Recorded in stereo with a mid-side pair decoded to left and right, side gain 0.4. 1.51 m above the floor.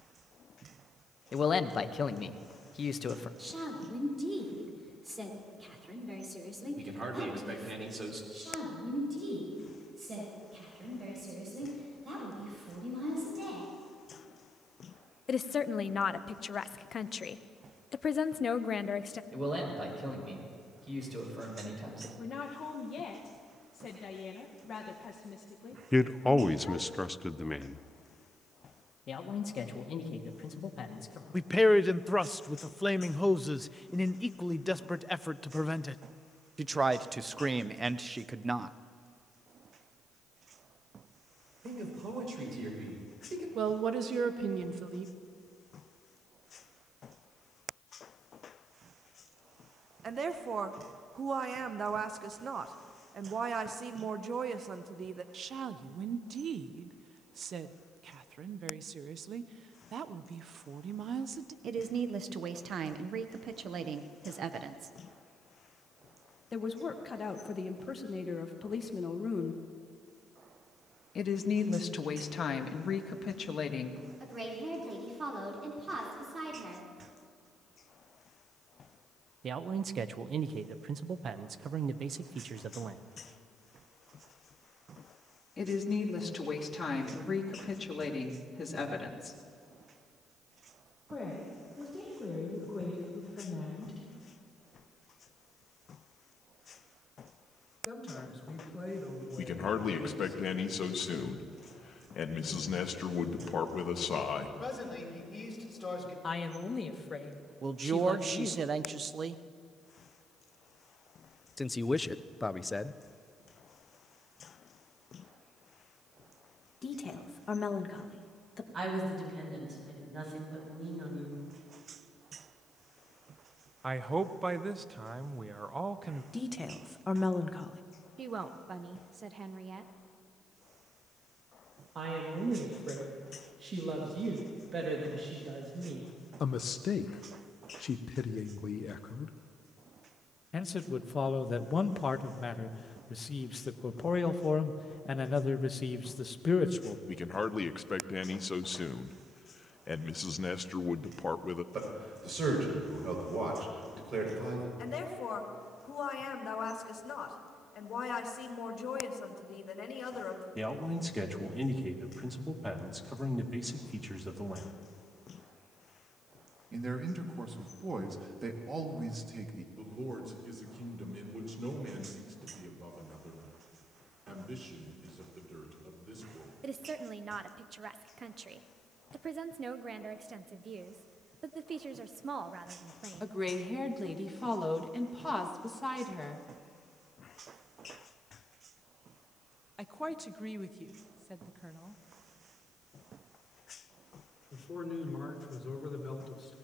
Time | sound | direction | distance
1.3 | a man speaking | 50° left | 1.1 m
3.4 | a woman speaking | 20° right | 5 m
6.8 | a man speaking | 40° right | 4 m
8.3 | a woman speaking | 45° right | 8.5 m
15.3 | a woman speaking | 50° left | 0.9 m
19.3 | a man speaking | 30° right | 7 m
22.2 | a woman speaking | 55° left | 1.5 m
25.9 | a man speaking | 10° left | 0.8 m
29.1 | a man speaking | 60° left | 2 m
31.3 | a man speaking | 10° left | 0.6 m
36.6 | a man speaking | 30° right | 0.7 m
41.6 | a man speaking | 60° right | 6.5 m
43.5 | a woman speaking | 70° right | 1.4 m
50.0 | a woman speaking | 55° right | 0.9 m
55.3 | a woman speaking | 65° right | 0.8 m
61.6 | a woman speaking | 65° right | 0.9 m
66.5 | a woman speaking | 40° left | 1.5 m
71.2 | a woman speaking | 55° left | 1.7 m
74.2 | a woman speaking | 35° right | 4 m
79.4 | a man speaking | 60° right | 0.9 m
85.6 | a woman speaking | 35° left | 3 m
91.1 | a woman speaking | 15° left | 5 m
97.8 | a woman speaking | 10° left | 7 m
99.4 | a man speaking | 60° left | 1.8 m
104.6 | a man speaking | 25° left | 6.5 m
106.2 | a woman speaking | 35° left | 2 m
107.6 | a man speaking | 50° right | 0.9 m
111.6 | a man speaking | 20° left | 0.7 m
116.8 | a woman speaking | 45° left | 1.9 m
118.7 | a woman speaking | 40° right | 8 m
123.8 | a man speaking | 30° right | 0.9 m
126.3 | a woman speaking | 20° left | 1.4 m
128.2 | a woman speaking | 45° right | 1.3 m
131.9 | a woman speaking | 55° right | 2.5 m
136.4 | a man speaking | 55° left | 0.9 m
140.5 | a man speaking | 40° left | 1.2 m
147.1 | a man speaking | 35° left | 0.9 m
151.7 | a man speaking | 55° right | 6.5 m
154.8 | a woman speaking | 65° left | 3 m
160.6 | a man speaking | 10° right | 2.5 m
166.7 | a man speaking | 40° right | 2 m
169.7 | a man speaking | 40° right | 5.5 m
176.6 | a woman speaking | 50° right | 1.0 m
183.2 | a woman speaking | 5° left | 2 m
189.8 | a woman speaking | 5° right | 1.1 m
194.5 | a man speaking | 35° left | 5 m